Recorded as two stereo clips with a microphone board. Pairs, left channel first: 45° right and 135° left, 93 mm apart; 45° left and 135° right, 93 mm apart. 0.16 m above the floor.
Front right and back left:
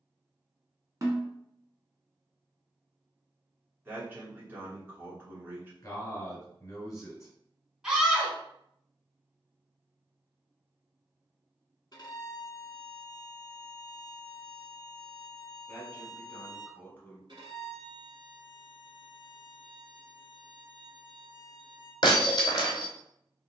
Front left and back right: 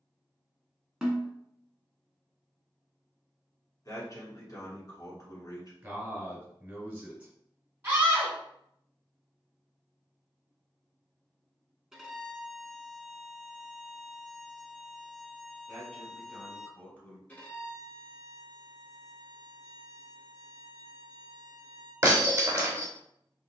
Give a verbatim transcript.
That gently dawning call to emerge. God knows it. That gently dawning call to emerge.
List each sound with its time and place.
1.0 s a snare drum: 145° left, 1.1 m
3.9 s a man speaking: 75° left, 1.6 m
5.8 s a man speaking: 70° right, 1.4 m
7.8 s a scream: 160° right, 1.8 m
11.9 s a violin: 55° right, 0.7 m
15.7 s a man speaking: 5° right, 1.1 m
17.3 s a violin: 115° left, 1.4 m
22.0 s breaking glass: 80° right, 0.9 m